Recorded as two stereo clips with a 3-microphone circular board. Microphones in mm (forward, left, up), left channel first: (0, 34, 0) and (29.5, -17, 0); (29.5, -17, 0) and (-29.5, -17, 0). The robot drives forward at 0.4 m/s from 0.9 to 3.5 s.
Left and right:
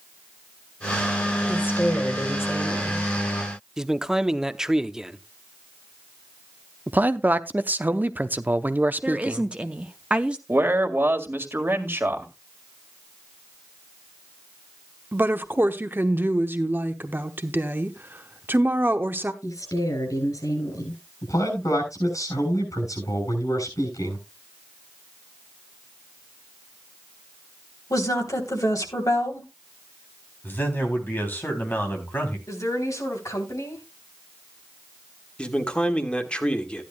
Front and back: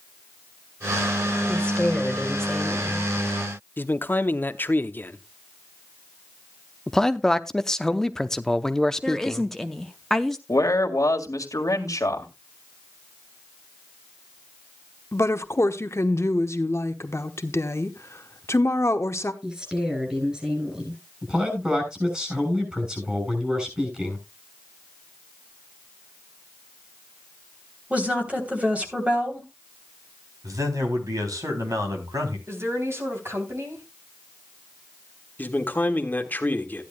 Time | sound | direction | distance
1.5 | a woman speaking | 70° left | 2.5 m
3.8 | a man speaking | 10° left | 0.7 m
6.9 | a man speaking | 75° right | 0.7 m
9.0 | a woman speaking | 75° right | 0.7 m
10.5 | a man speaking | 10° right | 1.9 m
15.1 | a woman speaking | 20° right | 1.1 m
19.4 | a woman speaking | 105° left | 7.5 m
21.2 | a man speaking | 110° left | 6.5 m
27.9 | a woman speaking | 115° left | 3 m
30.4 | a man speaking | 170° left | 3 m
32.5 | a woman speaking | 140° left | 3.5 m
35.4 | a man speaking | 50° left | 1.6 m